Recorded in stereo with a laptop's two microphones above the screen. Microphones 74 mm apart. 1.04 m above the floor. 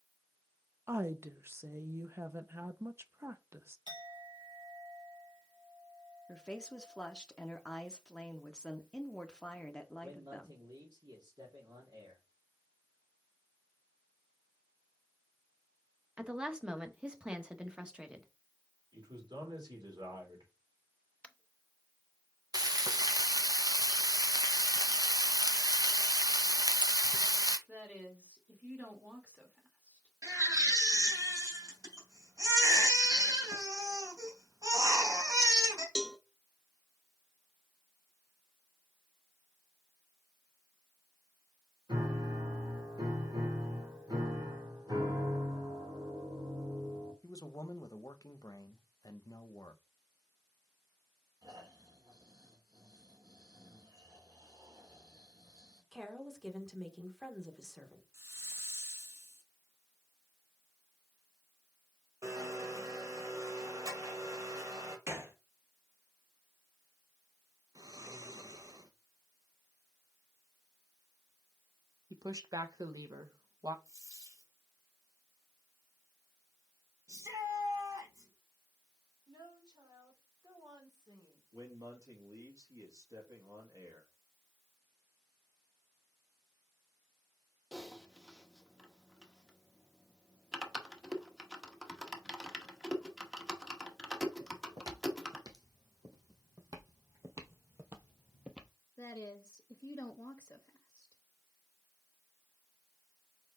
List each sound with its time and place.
0.9 s a woman speaking: 35° right (ahead or behind), 0.6 m
3.9 s a clink: 85° right, 2.5 m
6.3 s a woman speaking: 10° left (ahead or behind), 0.8 m
10.0 s a man speaking: 70° right (ahead or behind), 2.5 m
16.2 s a woman speaking: 15° right (ahead or behind), 0.9 m
18.9 s a man speaking: 70° right (ahead or behind), 3 m
21.2 s tapping: 15° left (ahead or behind), 0.7 m
22.5 s frying: 55° right (ahead or behind), 0.8 m
27.7 s a woman speaking: 15° right (ahead or behind), 2.0 m
30.2 s a baby crying: 50° right (ahead or behind), 2.5 m
36.0 s a cowbell: 5° left (ahead or behind), 0.6 m
41.9 s a piano: 80° right, 3 m
47.2 s a man speaking: 55° left (ahead or behind), 0.7 m
51.4 s snoring: 65° right (ahead or behind), 3.5 m
55.9 s a woman speaking: centre (ahead or behind), 1.1 m
58.1 s a hiss: 35° right (ahead or behind), 1.0 m
62.2 s a blender: 50° right (ahead or behind), 1.6 m
65.1 s a gunshot: 35° right (ahead or behind), 1.0 m
67.8 s snoring: 50° right (ahead or behind), 0.9 m
72.1 s a woman speaking: 50° right (ahead or behind), 1.0 m
73.8 s a dropped coin: 50° right (ahead or behind), 3 m
77.1 s a shout: 40° right (ahead or behind), 2.5 m
79.3 s a woman speaking: 70° right (ahead or behind), 3 m
81.5 s a man speaking: 50° right (ahead or behind), 2 m
87.7 s typing on a keyboard: 5° right (ahead or behind), 0.9 m
94.4 s footsteps: 65° right (ahead or behind), 2.5 m; by 98.7 s 10° right (ahead or behind), 1.3 m
99.0 s a woman speaking: 30° left (ahead or behind), 1.3 m